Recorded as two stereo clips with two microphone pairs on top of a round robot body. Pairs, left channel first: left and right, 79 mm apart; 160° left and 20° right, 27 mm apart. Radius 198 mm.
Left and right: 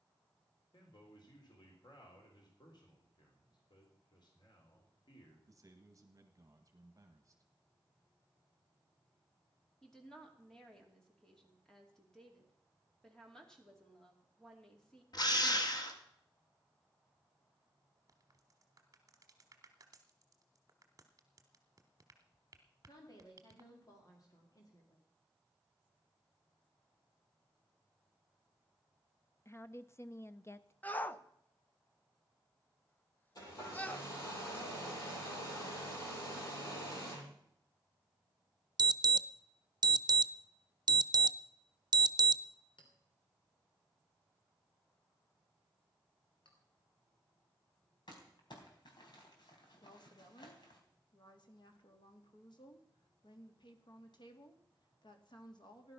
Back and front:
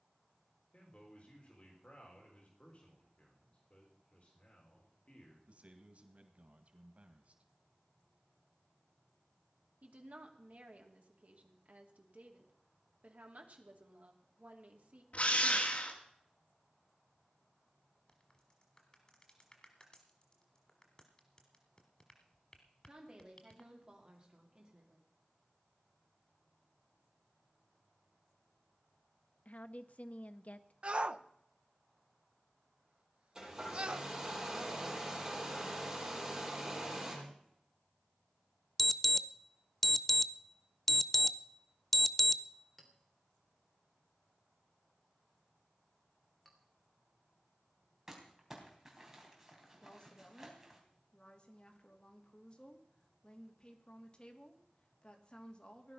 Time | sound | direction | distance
0.7 | a man speaking | 120° left | 3.5 m
5.5 | a man speaking | 45° right | 2 m
9.8 | a woman speaking | 5° left | 2.5 m
15.1 | a drill | 125° left | 2 m
18.1 | a crack | 135° right | 1.0 m
22.9 | a woman speaking | 45° left | 2 m
29.4 | a woman speaking | 145° left | 0.7 m
30.8 | a shout | 25° left | 1.0 m
33.4 | a hair dryer | 50° left | 10 m
38.8 | an alarm | 110° right | 0.8 m
42.8 | a clink | 75° left | 3 m
48.1 | crumpling | 55° left | 3.5 m
49.8 | a woman speaking | 110° left | 3 m